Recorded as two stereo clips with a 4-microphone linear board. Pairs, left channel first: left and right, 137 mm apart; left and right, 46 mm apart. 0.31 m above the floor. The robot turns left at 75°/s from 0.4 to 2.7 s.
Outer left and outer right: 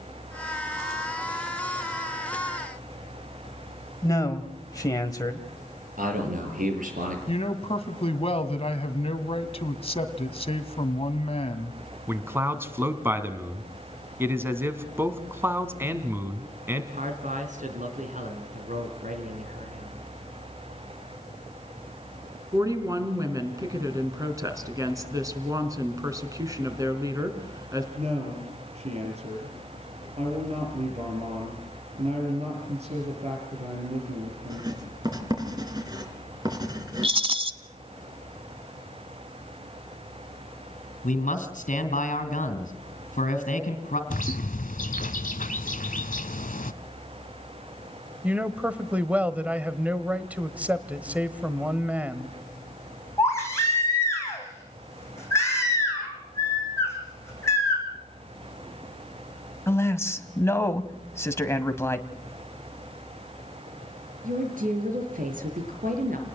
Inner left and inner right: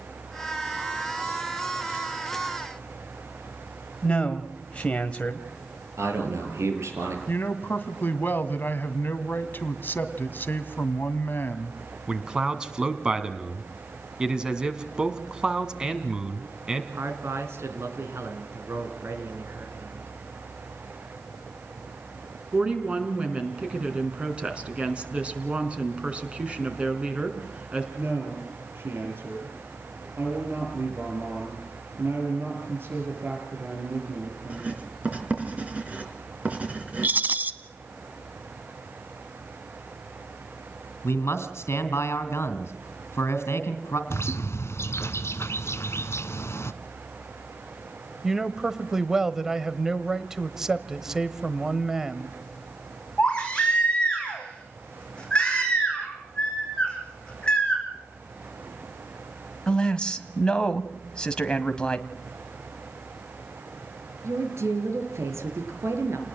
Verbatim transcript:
No, she answered. I don't know, he responded. You know perfectly well that I have no right to accept it save from one man. When clouds float by the moon, it is as if both clouds and moon and... Hard by stood lovely Helen, who rode writing in her hand. Forty-one women picketed in protest against this wanton persecution of their leader, as... No, she answered. I will not leave Armand, and I will not conceal the fact that I am moving with him. We must stand by our guns, for if they can crush... You know perfectly well that I have no right to accept it save from one man. Alas, no, Sister Anne replied. Your dear little face would be quite enough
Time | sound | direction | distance
4.0 | a man speaking | 25° left (ahead or behind) | 1.5 m
6.0 | a man speaking | 80° right | 6.5 m
7.3 | a man speaking | 45° left (ahead or behind) | 1.8 m
12.1 | a man speaking | 15° right (ahead or behind) | 2.5 m
16.9 | a man speaking | 65° right (ahead or behind) | 4 m
22.5 | a woman speaking | 25° right (ahead or behind) | 4 m
27.9 | a man speaking | 55° right (ahead or behind) | 6.5 m
34.5 | writing | 30° right (ahead or behind) | 4 m
37.0 | a rattle | 40° right (ahead or behind) | 1.0 m
41.0 | a man speaking | 70° left (ahead or behind) | 3 m
44.1 | a bird | 75° left (ahead or behind) | 1.0 m
48.2 | a man speaking | 10° right (ahead or behind) | 1.1 m
53.2 | a baby crying | 20° left (ahead or behind) | 6.5 m
59.7 | a man speaking | 20° left (ahead or behind) | 1.5 m
64.2 | a woman speaking | 80° right | 5 m